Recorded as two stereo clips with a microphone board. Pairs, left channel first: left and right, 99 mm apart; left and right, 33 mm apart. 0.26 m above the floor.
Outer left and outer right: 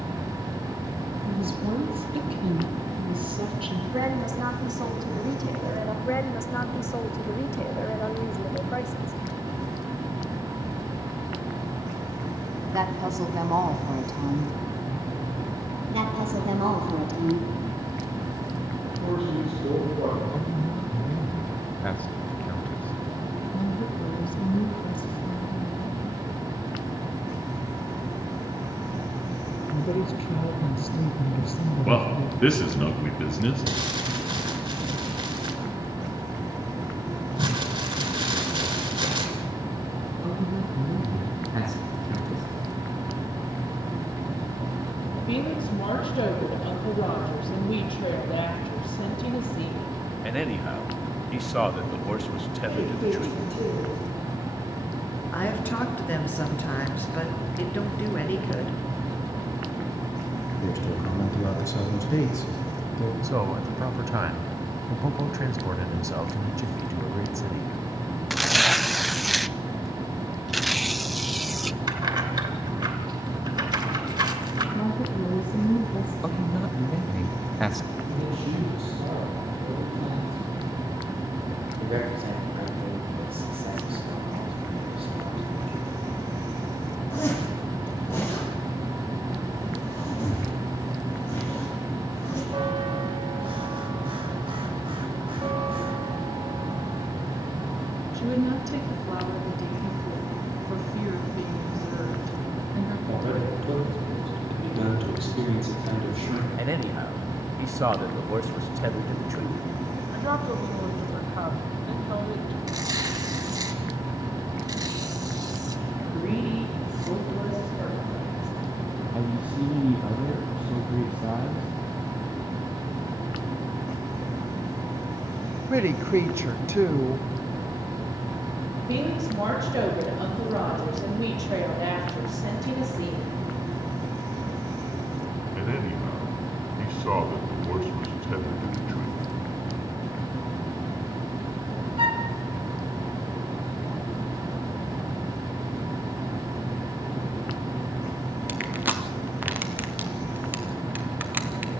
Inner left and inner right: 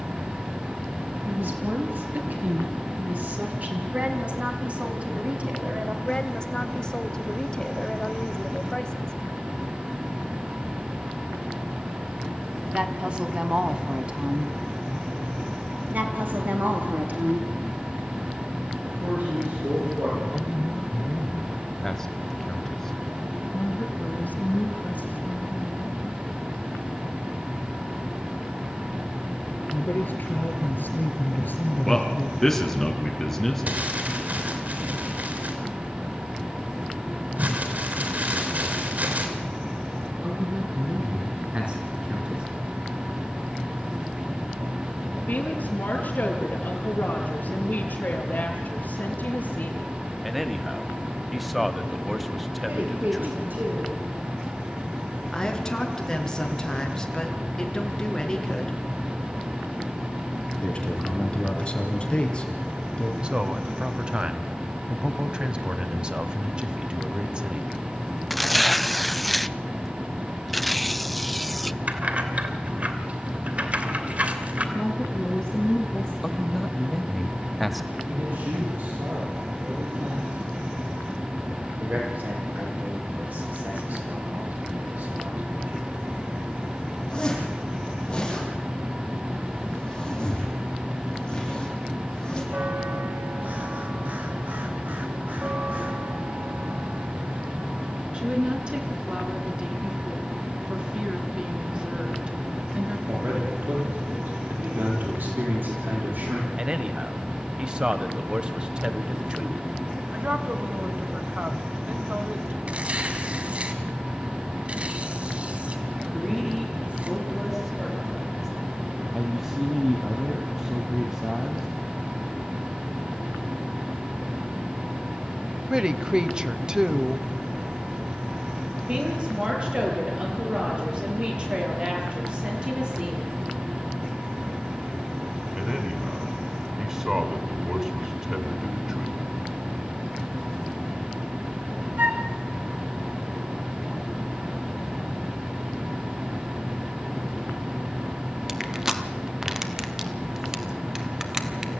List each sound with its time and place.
1.2 s a woman speaking: 75° right (ahead or behind), 4.5 m; by 3.8 s 60° right (ahead or behind), 4.5 m
3.9 s a woman speaking: 40° right (ahead or behind), 2.5 m
6.0 s a woman speaking: 25° left (ahead or behind), 1.2 m
12.7 s a woman speaking: 35° right (ahead or behind), 2.0 m
15.9 s a woman speaking: 70° right (ahead or behind), 4 m
18.8 s a man speaking: 80° right, 9.5 m
20.3 s a man speaking: 15° left (ahead or behind), 1.0 m
23.5 s a woman speaking: 65° left (ahead or behind), 3 m
29.7 s a woman speaking: 75° left (ahead or behind), 5 m
31.9 s a man speaking: 10° left (ahead or behind), 3.5 m
33.7 s crumpling: 55° right (ahead or behind), 3.5 m
40.2 s a man speaking: 35° right (ahead or behind), 3.5 m
45.3 s a woman speaking: 60° left (ahead or behind), 5 m
50.2 s a man speaking: centre (ahead or behind), 1.4 m
52.6 s a woman speaking: 75° right (ahead or behind), 7 m
55.3 s a woman speaking: 15° left (ahead or behind), 4 m
60.6 s a man speaking: 30° left (ahead or behind), 4.5 m
63.2 s a man speaking: 30° right (ahead or behind), 1.4 m
68.3 s tearing paper: centre (ahead or behind), 0.5 m
71.9 s keys jangling: 45° right (ahead or behind), 2.5 m
74.8 s a woman speaking: 20° left (ahead or behind), 2.5 m
76.2 s a man speaking: centre (ahead or behind), 1.6 m
78.1 s a man speaking: 80° right, 7.5 m
81.8 s a man speaking: 70° right (ahead or behind), 8 m
87.1 s a zipper: 20° left (ahead or behind), 9 m
92.5 s a bell: 65° right (ahead or behind), 2.5 m
98.1 s a woman speaking: 35° right (ahead or behind), 4 m
103.1 s a man speaking: 80° right, 9.5 m
106.6 s a man speaking: 30° right (ahead or behind), 1.4 m
110.1 s a woman speaking: 55° right (ahead or behind), 2.5 m
112.7 s tearing paper: 40° right (ahead or behind), 2.5 m
116.1 s a woman speaking: 5° right (ahead or behind), 8 m
119.1 s a man speaking: 15° right (ahead or behind), 1.8 m
125.7 s a woman speaking: 25° right (ahead or behind), 1.0 m
128.9 s a woman speaking: 40° right (ahead or behind), 7 m
135.6 s a man speaking: 25° right (ahead or behind), 1.9 m
142.0 s a flute: 65° right (ahead or behind), 2.5 m
148.5 s crushing: 20° right (ahead or behind), 1.6 m